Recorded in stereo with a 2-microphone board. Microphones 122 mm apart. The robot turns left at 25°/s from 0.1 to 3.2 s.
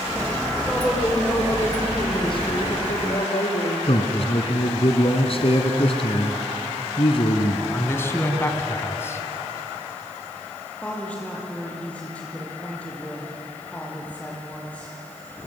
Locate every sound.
0.7 s a woman speaking: straight behind, 7 m; by 3.8 s 115° left, 7 m
3.9 s a man speaking: 50° left (ahead or behind), 2 m
7.7 s a man speaking: 20° left (ahead or behind), 2 m
10.8 s a woman speaking: 10° left (ahead or behind), 7 m